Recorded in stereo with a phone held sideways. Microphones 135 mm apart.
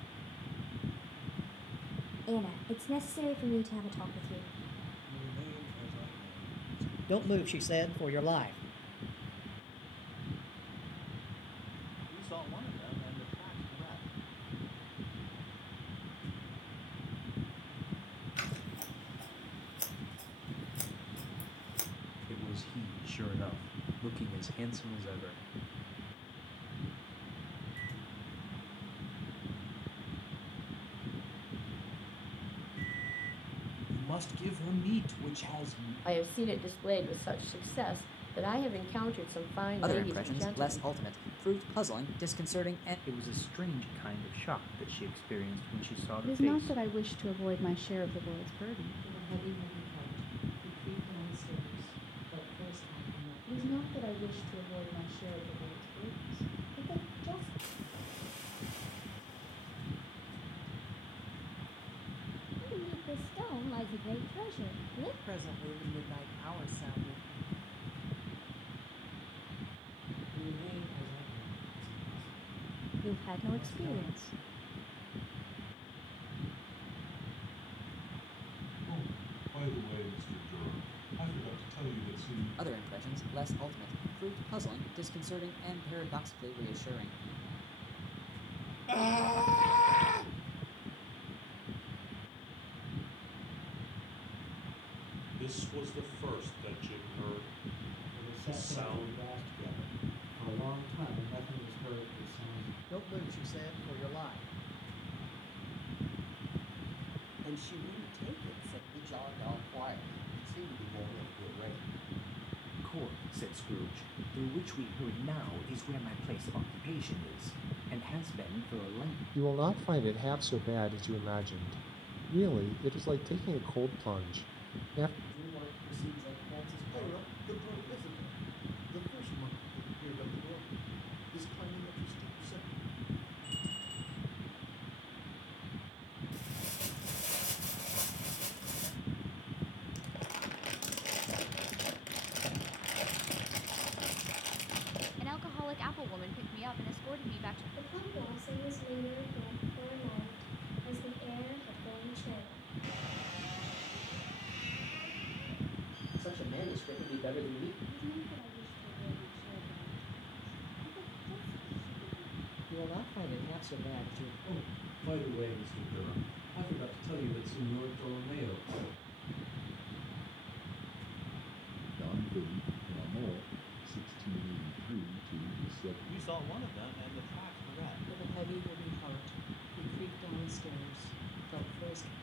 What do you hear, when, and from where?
2.3 s a woman speaking: 20° left (ahead or behind), 0.9 m
5.1 s a man speaking: 55° right (ahead or behind), 1.6 m
7.1 s a man speaking: 75° left (ahead or behind), 0.6 m
12.1 s a man speaking: 40° left (ahead or behind), 1.7 m
18.4 s scissors: 80° left, 2.5 m
22.3 s a man speaking: 5° left (ahead or behind), 1.3 m
27.8 s a microwave: 90° left, 3 m
33.9 s a man speaking: 55° left (ahead or behind), 1.4 m
36.0 s a woman speaking: 10° left (ahead or behind), 1.0 m
39.8 s a man speaking: 20° left (ahead or behind), 0.7 m
43.1 s a man speaking: 10° left (ahead or behind), 0.9 m
46.2 s a woman speaking: 10° left (ahead or behind), 0.5 m
49.0 s a woman speaking: 80° right, 3.5 m
53.5 s a woman speaking: 35° left (ahead or behind), 1.4 m
57.6 s a splash: 90° left, 3.5 m
62.6 s a woman speaking: 35° left (ahead or behind), 0.7 m
65.3 s a woman speaking: 15° right (ahead or behind), 1.0 m
70.3 s a man speaking: 85° right, 2.5 m
73.0 s a woman speaking: 5° left (ahead or behind), 0.7 m
78.9 s a man speaking: 65° left (ahead or behind), 5.5 m
82.6 s a man speaking: 30° right (ahead or behind), 0.8 m
88.9 s a scream: 75° left (ahead or behind), 1.6 m
95.4 s a man speaking: 65° right (ahead or behind), 2.5 m
98.2 s a man speaking: 55° right (ahead or behind), 3.5 m
102.9 s a man speaking: 30° left (ahead or behind), 1.1 m
107.4 s a woman speaking: 60° right (ahead or behind), 1.4 m
108.9 s a man speaking: 55° right (ahead or behind), 2 m
112.8 s a man speaking: 10° right (ahead or behind), 1.0 m
119.3 s a man speaking: 35° right (ahead or behind), 0.5 m
125.2 s a man speaking: 75° left (ahead or behind), 4.5 m
126.9 s a man speaking: 75° left (ahead or behind), 3 m
133.4 s a bell: 70° right (ahead or behind), 3.5 m
136.3 s tearing paper: 75° left (ahead or behind), 3.5 m
139.9 s crumpling: 80° left, 1.4 m
145.2 s a woman speaking: 10° right (ahead or behind), 0.5 m
147.8 s a woman speaking: 65° left (ahead or behind), 5 m
152.8 s a squeak: 65° right (ahead or behind), 3 m
156.2 s a man speaking: 60° left (ahead or behind), 1.8 m
157.9 s a woman speaking: 55° right (ahead or behind), 1.5 m
162.7 s a man speaking: 60° left (ahead or behind), 0.8 m
164.4 s a man speaking: 75° left (ahead or behind), 3.5 m
168.7 s a whoosh: 80° right, 2.5 m
172.0 s a man speaking: 40° right (ahead or behind), 1.1 m
176.1 s a man speaking: 60° left (ahead or behind), 1.1 m
178.1 s a woman speaking: 55° left (ahead or behind), 1.9 m